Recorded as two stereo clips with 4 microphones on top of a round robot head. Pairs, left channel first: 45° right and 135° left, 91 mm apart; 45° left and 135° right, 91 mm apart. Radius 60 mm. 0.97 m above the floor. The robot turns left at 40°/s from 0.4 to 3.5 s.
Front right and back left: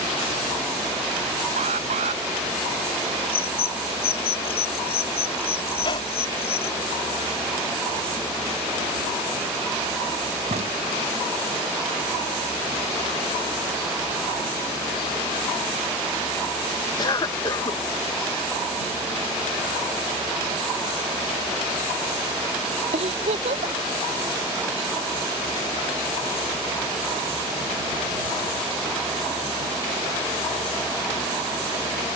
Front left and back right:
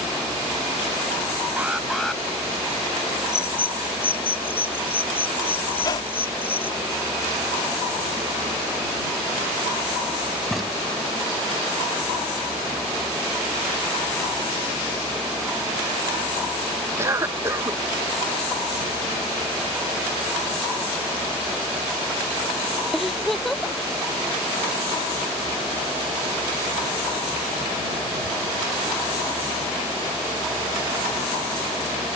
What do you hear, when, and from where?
1.6 s an alarm: 150° left; by 2.2 s 125° left
3.3 s a bird: 15° right; by 6.7 s 25° right
5.7 s a squeak: 5° right
10.5 s a crack: 135° left
17.0 s a cough: 80° right
22.9 s a giggle: 135° left